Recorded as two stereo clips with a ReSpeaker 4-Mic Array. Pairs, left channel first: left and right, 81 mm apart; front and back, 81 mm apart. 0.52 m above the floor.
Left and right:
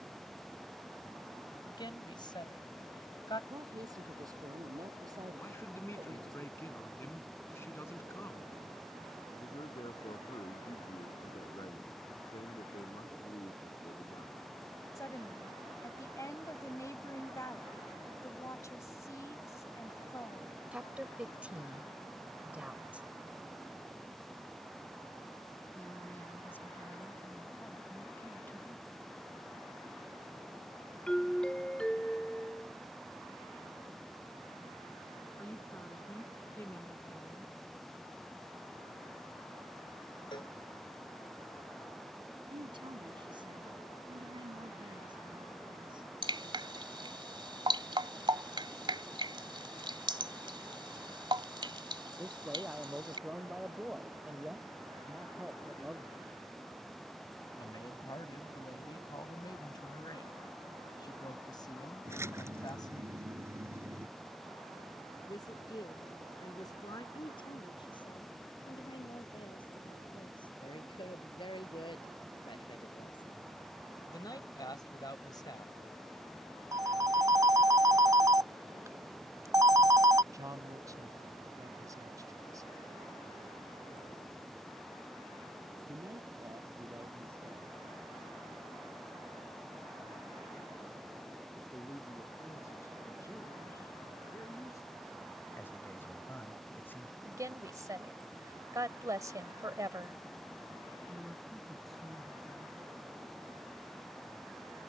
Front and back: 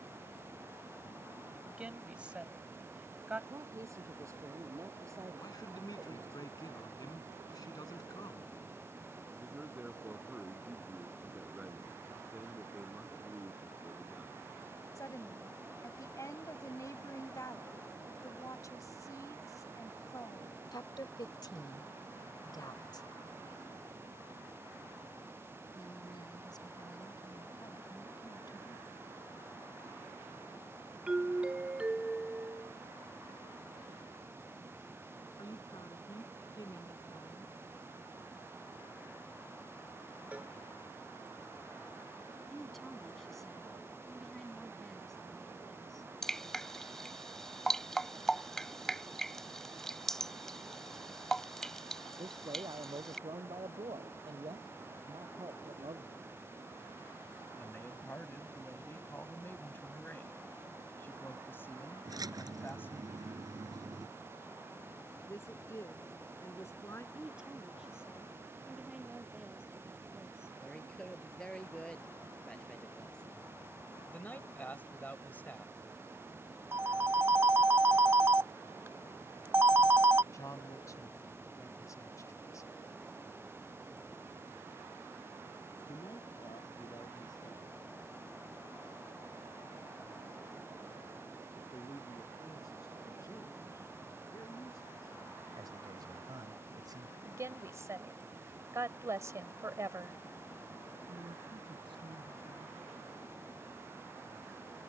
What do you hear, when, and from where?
1.6 s a woman speaking: 105° left
3.5 s a woman speaking: 130° right
5.4 s a man speaking: 35° left
9.3 s a man speaking: 105° left
14.9 s a woman speaking: 45° left
20.7 s a woman speaking: 15° right
25.7 s a woman speaking: 25° left
31.1 s a doorbell: 140° left
35.4 s a woman speaking: 30° left
40.3 s a cowbell: 110° left
42.5 s a woman speaking: 85° right
46.2 s dripping: 85° right
52.2 s a man speaking: 170° right
57.6 s a man speaking: 60° left
62.0 s a splash: 145° right
65.3 s a woman speaking: 55° left
67.2 s a woman speaking: 100° left
70.6 s a woman speaking: 80° left
74.1 s a man speaking: 65° left
76.7 s a phone ringing: 130° right
80.3 s a man speaking: 45° right
85.8 s a man speaking: 30° right
91.5 s a man speaking: 40° left
95.6 s a man speaking: 155° left
97.2 s a woman speaking: 130° right
101.1 s a woman speaking: straight behind